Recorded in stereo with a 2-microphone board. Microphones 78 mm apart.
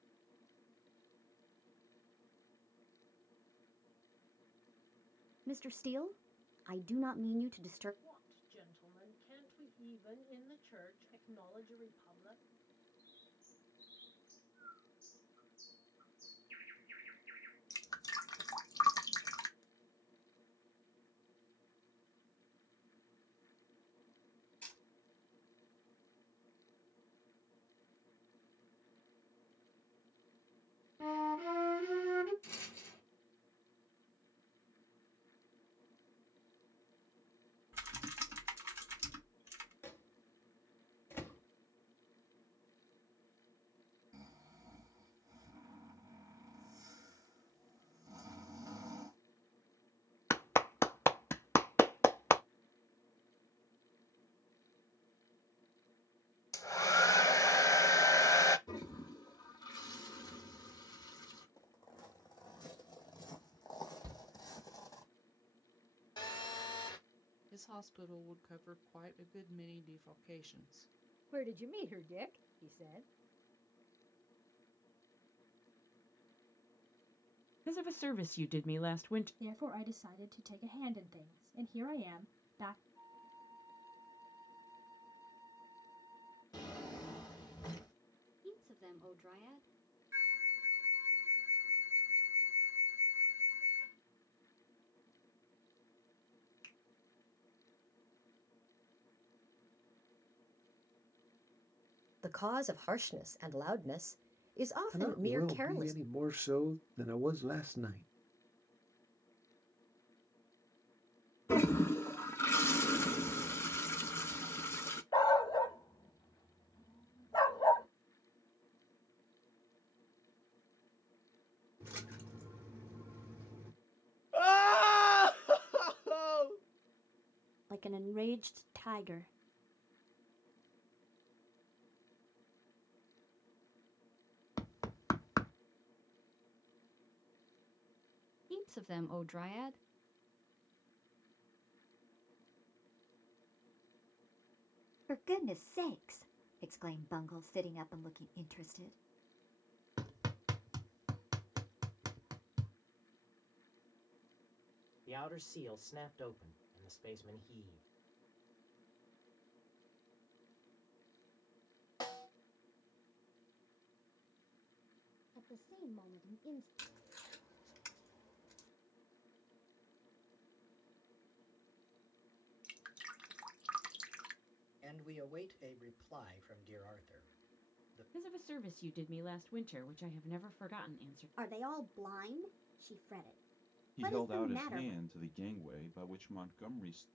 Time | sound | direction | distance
5.5 | a woman speaking | 30° right (ahead or behind) | 0.5 m
8.0 | a woman speaking | 30° left (ahead or behind) | 2 m
13.0 | a bird | 30° right (ahead or behind) | 1.6 m
17.7 | dripping | 55° left (ahead or behind) | 0.8 m
24.6 | a camera shutter | 20° left (ahead or behind) | 3 m
31.0 | a flute | 25° right (ahead or behind) | 1.9 m
32.4 | a rattle | 35° left (ahead or behind) | 1.5 m
37.7 | typing on a keyboard | 35° right (ahead or behind) | 1.4 m
39.8 | a microwave | 30° left (ahead or behind) | 0.8 m
44.1 | snoring | 50° right (ahead or behind) | 1.8 m
50.3 | a clap | 30° left (ahead or behind) | 0.6 m
56.5 | a hair dryer | 45° left (ahead or behind) | 0.7 m
58.7 | a toilet flushing | 60° left (ahead or behind) | 1.2 m
61.6 | footsteps | 60° left (ahead or behind) | 2 m
64.0 | a shout | 50° right (ahead or behind) | 1.7 m
66.2 | a phone buzzing | 70° left (ahead or behind) | 1.5 m
67.5 | a woman speaking | centre (ahead or behind) | 1.0 m
71.3 | a woman speaking | 25° right (ahead or behind) | 0.6 m
77.7 | a woman speaking | 25° left (ahead or behind) | 0.6 m
79.4 | a woman speaking | 50° right (ahead or behind) | 1.2 m
83.0 | a flute | 50° left (ahead or behind) | 2.5 m
86.5 | a drawer | 55° left (ahead or behind) | 2.5 m
88.4 | a woman speaking | 5° right (ahead or behind) | 1.4 m
90.1 | a flute | 30° right (ahead or behind) | 0.8 m
96.6 | a finger snap | 65° left (ahead or behind) | 2 m
102.2 | a woman speaking | 40° right (ahead or behind) | 0.8 m
104.9 | a man speaking | 30° right (ahead or behind) | 0.8 m
111.5 | a toilet flushing | 35° left (ahead or behind) | 0.8 m
115.1 | a dog barking | 65° left (ahead or behind) | 1.0 m
121.8 | a splash | 25° right (ahead or behind) | 2 m
124.3 | crying | 20° left (ahead or behind) | 0.6 m
127.7 | a woman speaking | 30° right (ahead or behind) | 0.5 m
134.6 | knocking | 50° left (ahead or behind) | 0.7 m
138.5 | a woman speaking | 5° right (ahead or behind) | 0.7 m
145.1 | a woman speaking | 30° left (ahead or behind) | 0.8 m
150.0 | hammering | 55° right (ahead or behind) | 1.0 m
155.1 | a man speaking | 45° left (ahead or behind) | 2.5 m
162.0 | a snare drum | 60° left (ahead or behind) | 1.3 m
165.3 | a woman speaking | 60° left (ahead or behind) | 1.0 m
166.8 | tape being pulled | 40° left (ahead or behind) | 2.5 m
172.6 | dripping | 15° right (ahead or behind) | 0.7 m
174.8 | a man speaking | 5° right (ahead or behind) | 2 m
178.1 | a woman speaking | 20° left (ahead or behind) | 0.8 m
181.4 | a woman speaking | 30° right (ahead or behind) | 0.6 m
184.0 | a man speaking | 10° left (ahead or behind) | 0.7 m